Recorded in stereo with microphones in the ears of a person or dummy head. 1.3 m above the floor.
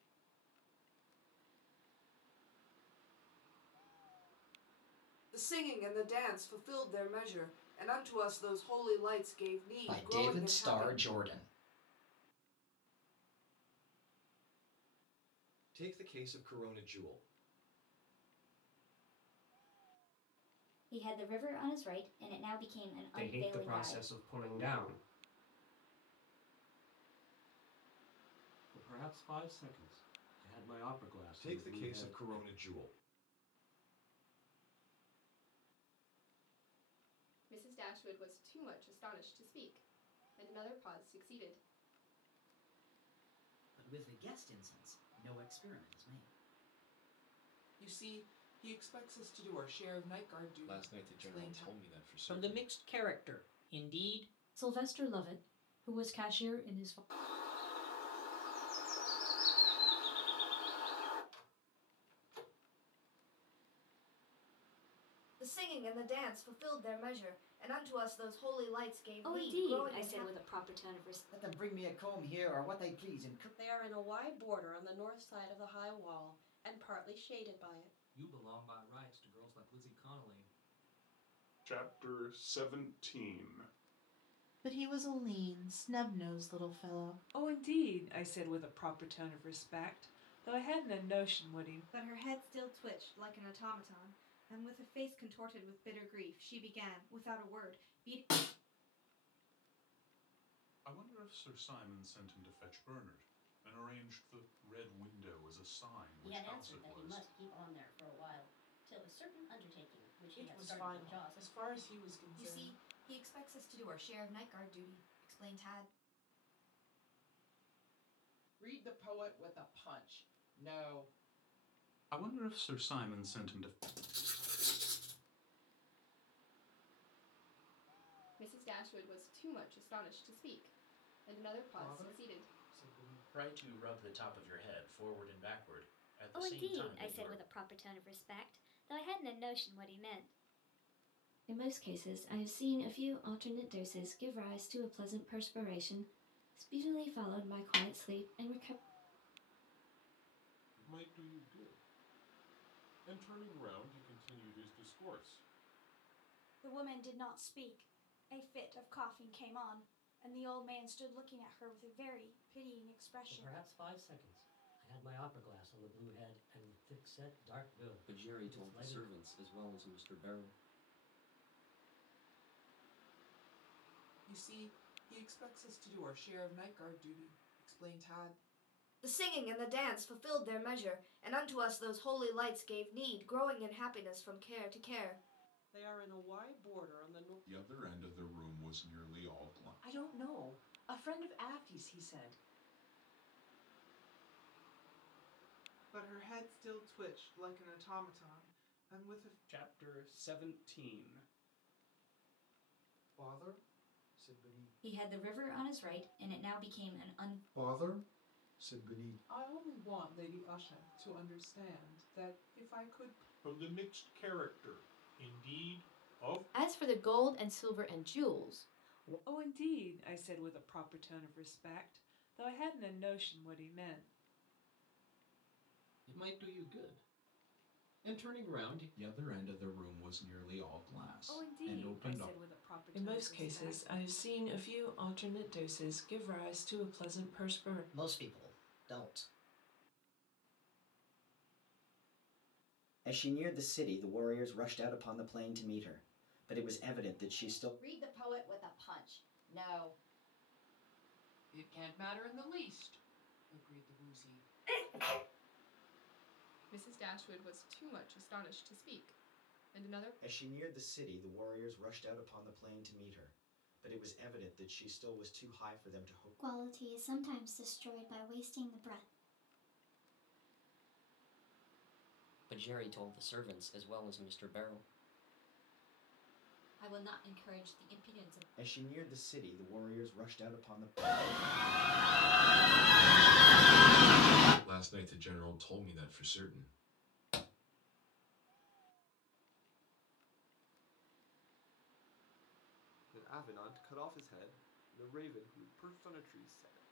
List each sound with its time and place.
5.3 s a woman speaking: 45° left (ahead or behind), 1.0 m
9.9 s a man speaking: 30° right (ahead or behind), 0.9 m
15.8 s a man speaking: 50° right (ahead or behind), 0.7 m
20.9 s a woman speaking: 15° left (ahead or behind), 1.0 m
23.1 s a man speaking: 15° right (ahead or behind), 1.0 m
28.7 s a man speaking: centre (ahead or behind), 1.6 m
31.4 s a man speaking: 15° left (ahead or behind), 0.6 m
37.5 s a woman speaking: 15° left (ahead or behind), 1.0 m
43.8 s a man speaking: 55° right (ahead or behind), 0.8 m
47.8 s a woman speaking: 35° left (ahead or behind), 0.8 m
50.7 s a man speaking: 20° left (ahead or behind), 0.6 m
52.3 s a man speaking: 55° left (ahead or behind), 0.7 m
54.6 s a woman speaking: 10° right (ahead or behind), 0.7 m
57.1 s a bird: 50° left (ahead or behind), 0.7 m
61.3 s a microwave: 85° right, 0.8 m
65.4 s a woman speaking: 10° right (ahead or behind), 1.2 m
69.2 s a woman speaking: 20° right (ahead or behind), 0.7 m
71.3 s a man speaking: 25° left (ahead or behind), 0.7 m
73.6 s a woman speaking: 60° left (ahead or behind), 1.1 m
78.1 s a man speaking: 60° right (ahead or behind), 0.8 m
81.7 s a man speaking: 35° left (ahead or behind), 1.0 m
84.6 s a woman speaking: centre (ahead or behind), 0.5 m
87.3 s a woman speaking: 45° left (ahead or behind), 0.7 m
91.9 s a woman speaking: 40° right (ahead or behind), 0.6 m
98.3 s a snare drum: 60° left (ahead or behind), 1.1 m
100.8 s a man speaking: 5° left (ahead or behind), 1.4 m
106.2 s a woman speaking: 30° left (ahead or behind), 1.3 m
110.4 s a woman speaking: centre (ahead or behind), 1.3 m
112.4 s a woman speaking: 5° left (ahead or behind), 1.5 m
118.6 s a woman speaking: 10° right (ahead or behind), 0.9 m
122.1 s a man speaking: centre (ahead or behind), 0.6 m
123.8 s writing: 15° right (ahead or behind), 0.8 m
128.4 s a woman speaking: 40° left (ahead or behind), 0.7 m
131.8 s a man speaking: 35° left (ahead or behind), 1.1 m
133.3 s a man speaking: 55° left (ahead or behind), 1.3 m
136.3 s a woman speaking: centre (ahead or behind), 0.5 m
141.5 s a woman speaking: 35° right (ahead or behind), 0.5 m
147.7 s a snare drum: 10° left (ahead or behind), 1.0 m
150.8 s a man speaking: 70° left (ahead or behind), 1.1 m
156.6 s a woman speaking: 25° left (ahead or behind), 1.2 m
163.3 s a man speaking: 15° right (ahead or behind), 1.0 m
168.1 s a man speaking: 30° right (ahead or behind), 1.0 m
174.3 s a woman speaking: 70° left (ahead or behind), 1.1 m
179.0 s a woman speaking: 10° left (ahead or behind), 0.6 m
185.7 s a woman speaking: 40° left (ahead or behind), 0.6 m
187.5 s a man speaking: 65° right (ahead or behind), 1.0 m
189.8 s a woman speaking: 15° left (ahead or behind), 1.3 m
195.9 s a woman speaking: 5° right (ahead or behind), 1.4 m
199.5 s a man speaking: 60° left (ahead or behind), 0.7 m
203.2 s a man speaking: 5° left (ahead or behind), 1.2 m
204.8 s a woman speaking: 55° right (ahead or behind), 0.9 m
207.6 s a man speaking: 85° right, 1.2 m
209.3 s a woman speaking: 65° left (ahead or behind), 1.0 m
213.4 s a man speaking: 35° left (ahead or behind), 1.0 m
216.5 s a woman speaking: 85° left, 0.5 m
219.3 s a woman speaking: 40° left (ahead or behind), 0.6 m
226.1 s a man speaking: 70° right (ahead or behind), 0.6 m
229.0 s a man speaking: 45° right (ahead or behind), 1.0 m
231.3 s a woman speaking: 30° left (ahead or behind), 0.6 m
232.9 s a woman speaking: 55° left (ahead or behind), 0.9 m
237.9 s a man speaking: centre (ahead or behind), 1.4 m
243.1 s a man speaking: 60° left (ahead or behind), 1.2 m
247.8 s a woman speaking: 25° left (ahead or behind), 0.9 m
251.5 s a woman speaking: 10° left (ahead or behind), 1.4 m
254.7 s a sneeze: 5° left (ahead or behind), 1.5 m
256.7 s a woman speaking: 60° left (ahead or behind), 0.7 m
260.2 s a man speaking: 85° right, 1.1 m
266.4 s a woman speaking: 15° right (ahead or behind), 0.6 m
272.5 s a man speaking: 40° left (ahead or behind), 0.6 m
276.8 s a woman speaking: 60° left (ahead or behind), 1.2 m
278.6 s a man speaking: 20° left (ahead or behind), 0.6 m
281.0 s a scream: 5° left (ahead or behind), 1.1 m
284.6 s a man speaking: 60° right (ahead or behind), 1.0 m
287.3 s a thud: 45° left (ahead or behind), 0.7 m
293.1 s a man speaking: 60° left (ahead or behind), 0.7 m